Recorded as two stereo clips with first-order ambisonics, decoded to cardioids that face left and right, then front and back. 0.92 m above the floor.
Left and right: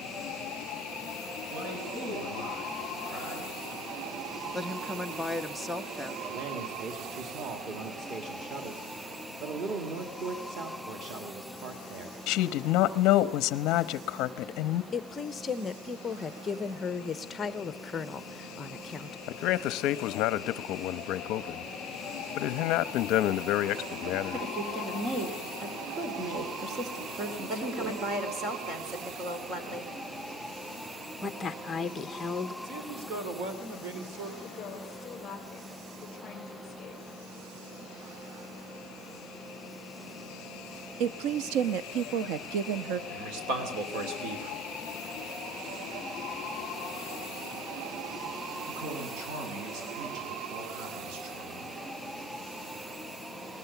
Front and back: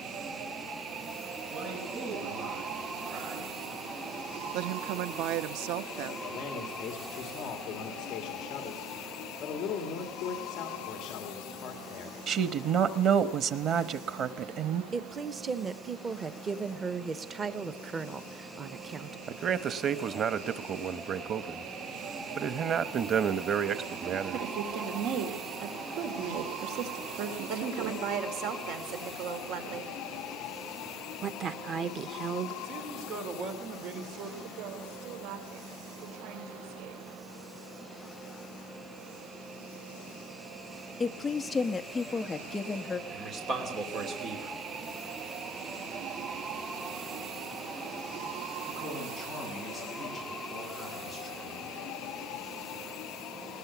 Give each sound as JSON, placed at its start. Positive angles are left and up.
{"t": 1.5, "sound": "a man speaking", "azimuth_deg": -120, "distance_m": 7.0}
{"t": 4.5, "sound": "a woman speaking", "azimuth_deg": -175, "distance_m": 0.8}
{"t": 6.3, "sound": "a man speaking", "azimuth_deg": -45, "distance_m": 2.0}
{"t": 12.3, "sound": "a woman speaking", "azimuth_deg": 130, "distance_m": 0.9}
{"t": 14.9, "sound": "a woman speaking", "azimuth_deg": 140, "distance_m": 0.9}
{"t": 19.3, "sound": "a man speaking", "azimuth_deg": 120, "distance_m": 0.8}
{"t": 24.3, "sound": "a woman speaking", "azimuth_deg": -150, "distance_m": 3.0}
{"t": 27.5, "sound": "a woman speaking", "azimuth_deg": -150, "distance_m": 3.0}
{"t": 31.2, "sound": "a woman speaking", "azimuth_deg": 160, "distance_m": 1.0}
{"t": 32.6, "sound": "a man speaking", "azimuth_deg": -125, "distance_m": 3.5}
{"t": 34.4, "sound": "a woman speaking", "azimuth_deg": 165, "distance_m": 4.0}
{"t": 41.0, "sound": "a woman speaking", "azimuth_deg": -75, "distance_m": 0.8}
{"t": 43.1, "sound": "a man speaking", "azimuth_deg": -120, "distance_m": 3.0}
{"t": 48.7, "sound": "a man speaking", "azimuth_deg": -90, "distance_m": 7.5}